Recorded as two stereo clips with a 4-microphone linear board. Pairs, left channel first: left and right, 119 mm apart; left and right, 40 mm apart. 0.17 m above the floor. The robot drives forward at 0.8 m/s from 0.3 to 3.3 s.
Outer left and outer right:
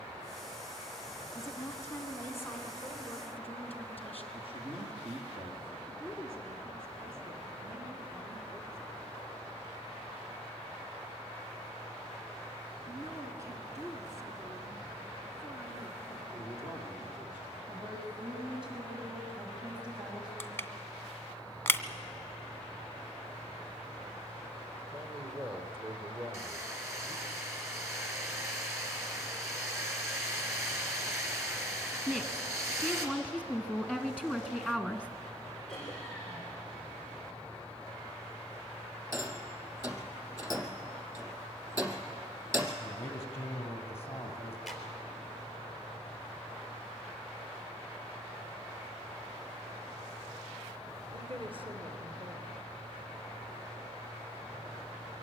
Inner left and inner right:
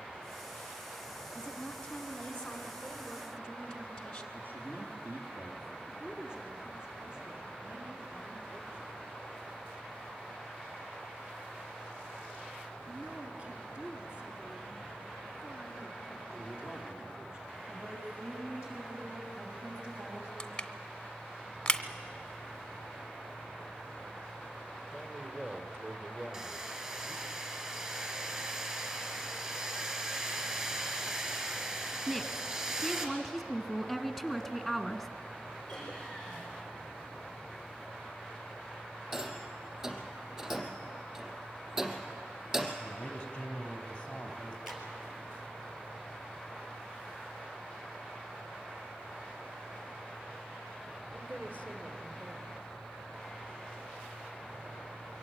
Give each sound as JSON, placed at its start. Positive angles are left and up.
{"t": 1.4, "sound": "a woman speaking", "side_deg": 20, "distance_m": 1.5}
{"t": 4.3, "sound": "a man speaking", "side_deg": -55, "distance_m": 3.0}
{"t": 5.9, "sound": "a woman speaking", "side_deg": -20, "distance_m": 4.0}
{"t": 12.9, "sound": "a woman speaking", "side_deg": -25, "distance_m": 2.5}
{"t": 16.4, "sound": "a man speaking", "side_deg": -15, "distance_m": 5.5}
{"t": 17.7, "sound": "a woman speaking", "side_deg": -45, "distance_m": 7.0}
{"t": 20.4, "sound": "crushing", "side_deg": 20, "distance_m": 0.9}
{"t": 24.9, "sound": "a man speaking", "side_deg": -50, "distance_m": 2.5}
{"t": 26.3, "sound": "hammering", "side_deg": -20, "distance_m": 2.5}
{"t": 32.1, "sound": "a woman speaking", "side_deg": -10, "distance_m": 1.4}
{"t": 35.7, "sound": "laughter", "side_deg": 5, "distance_m": 4.5}
{"t": 39.1, "sound": "a rattle", "side_deg": -20, "distance_m": 2.0}
{"t": 42.8, "sound": "a man speaking", "side_deg": 20, "distance_m": 3.5}
{"t": 44.7, "sound": "a clap", "side_deg": 0, "distance_m": 3.0}
{"t": 51.1, "sound": "a woman speaking", "side_deg": -50, "distance_m": 2.5}